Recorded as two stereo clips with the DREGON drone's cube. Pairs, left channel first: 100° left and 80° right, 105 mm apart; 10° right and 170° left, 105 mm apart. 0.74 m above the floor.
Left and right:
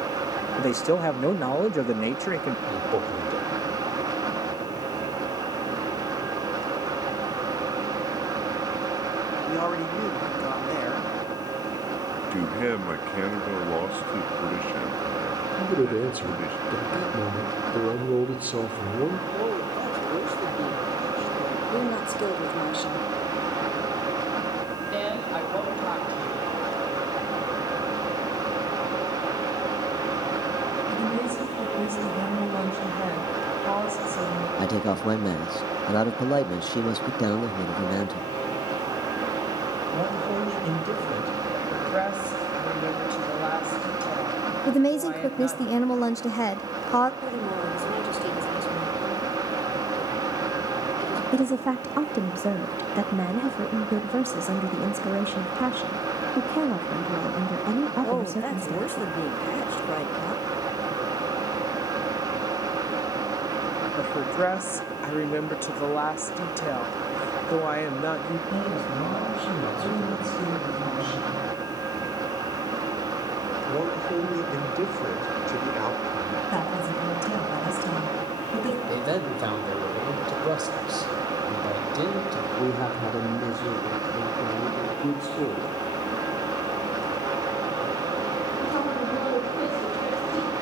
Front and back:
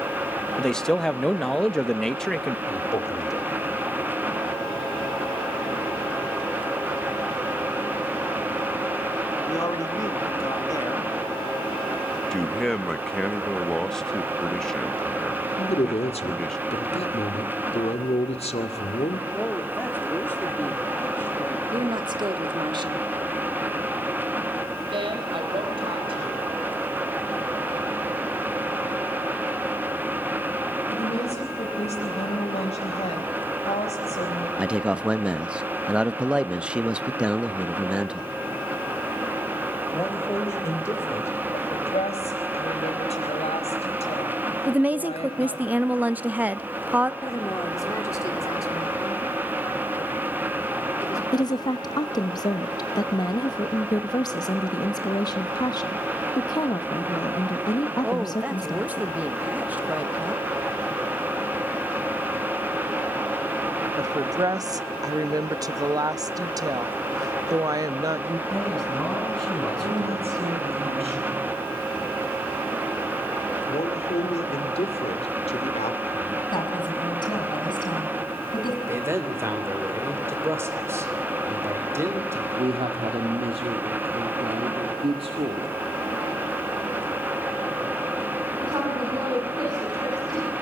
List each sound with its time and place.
0.6 s a man speaking: 70° left, 0.5 m
2.7 s a man speaking: 65° right, 2 m
9.5 s a man speaking: 40° left, 1.2 m
12.3 s a man speaking: 90° right, 0.7 m
15.6 s a man speaking: 5° right, 1.8 m
19.3 s a woman speaking: 85° right, 1.7 m
21.7 s a woman speaking: 130° left, 1.6 m
24.9 s a woman speaking: 155° right, 4.5 m
30.9 s a woman speaking: 15° right, 4.5 m
34.6 s a man speaking: 95° left, 0.5 m
39.9 s a man speaking: 75° right, 4.5 m
41.5 s a woman speaking: straight ahead, 5 m
44.7 s a woman speaking: 110° left, 0.6 m
47.2 s a woman speaking: 70° right, 2 m
51.3 s a woman speaking: 30° right, 1.1 m
58.0 s a woman speaking: 125° left, 0.9 m
64.0 s a woman speaking: 150° left, 0.6 m
68.5 s a man speaking: 75° left, 9 m
69.8 s a woman speaking: 150° left, 10 m
73.7 s a man speaking: 20° right, 3 m
76.5 s a woman speaking: 35° left, 6 m
78.9 s a man speaking: 125° right, 3.5 m
82.5 s a man speaking: 155° left, 2 m
88.6 s a woman speaking: 120° left, 8 m